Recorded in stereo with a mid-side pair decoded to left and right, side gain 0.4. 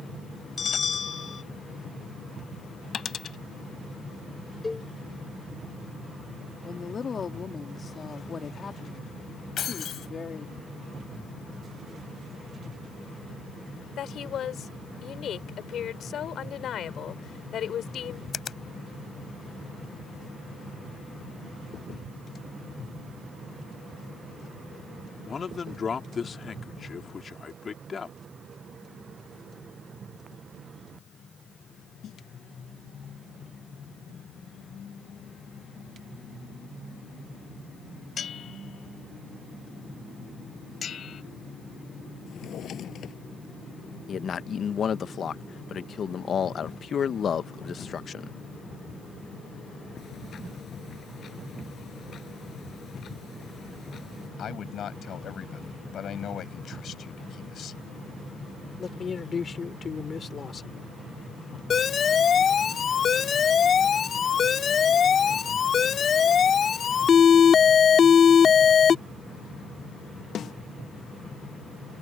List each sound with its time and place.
0.6 s a bell: 50° left
2.9 s a dropped coin: 55° left
4.6 s a cowbell: 20° left
6.6 s a woman speaking: 45° left
9.6 s keys jangling: 65° left
14.0 s a woman speaking: 65° left
18.3 s a finger snap: 55° left
25.3 s a man speaking: 45° left
32.0 s a snare drum: 65° left
38.2 s a bell: 55° left
42.3 s a drawer: 65° left
44.1 s a man speaking: 55° left
50.0 s ticking: 55° left
54.4 s a man speaking: 65° left
58.8 s a man speaking: 45° left
61.7 s an alarm: 50° left
70.3 s a snare drum: 70° left